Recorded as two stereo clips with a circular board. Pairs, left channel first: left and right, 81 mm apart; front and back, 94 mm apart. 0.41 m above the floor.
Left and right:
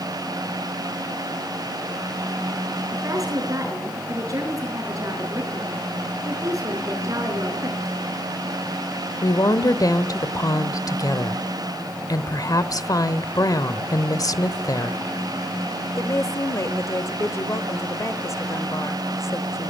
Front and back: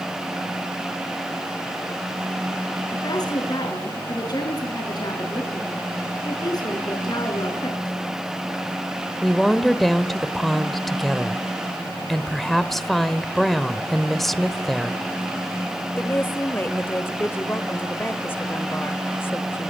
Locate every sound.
2.9 s a woman speaking: 45° right, 5.5 m
9.2 s a woman speaking: 85° left, 1.1 m
16.0 s a woman speaking: 55° left, 1.2 m